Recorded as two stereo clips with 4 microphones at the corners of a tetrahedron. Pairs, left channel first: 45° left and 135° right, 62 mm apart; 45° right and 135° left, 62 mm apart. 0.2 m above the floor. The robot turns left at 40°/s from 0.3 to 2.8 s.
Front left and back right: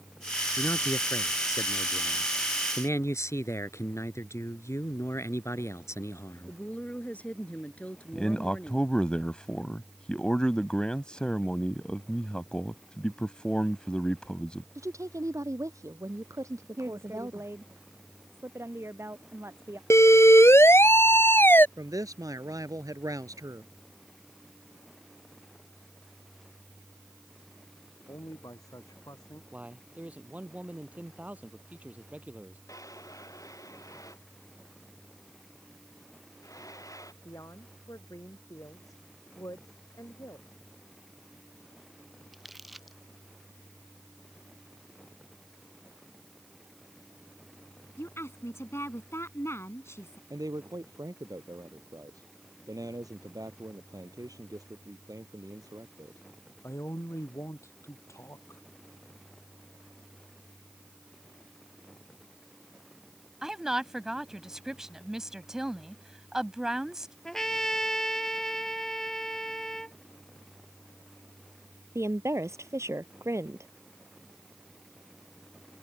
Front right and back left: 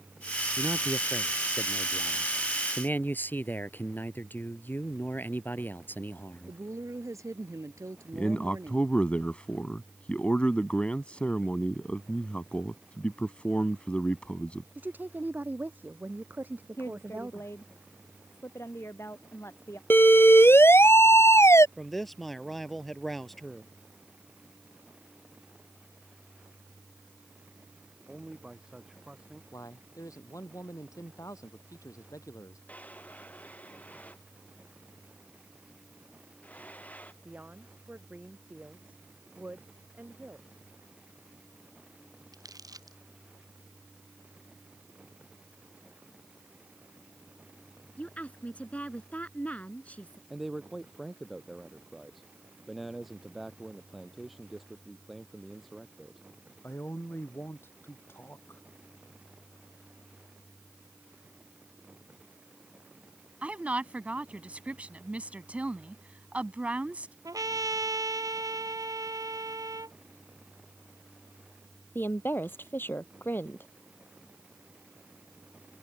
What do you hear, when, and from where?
0.6 s a man speaking: 100° left; by 6.6 s 10° left
6.5 s a woman speaking: 110° left
8.1 s a man speaking: 5° right
14.8 s a woman speaking: 165° right
16.8 s a woman speaking: 90° right
19.9 s a siren: 10° left; by 21.7 s 10° right
21.8 s a man speaking: 130° right
28.1 s a man speaking: 55° left
29.5 s a man speaking: 70° right
32.7 s a drawer: 20° left
37.2 s a woman speaking: 70° left
42.3 s crumpling: 135° left
48.0 s a woman speaking: 20° left
50.3 s a man speaking: 135° right
56.6 s a man speaking: 10° left
63.4 s a woman speaking: 155° left
67.2 s a trumpet: 130° left
72.0 s a woman speaking: 100° right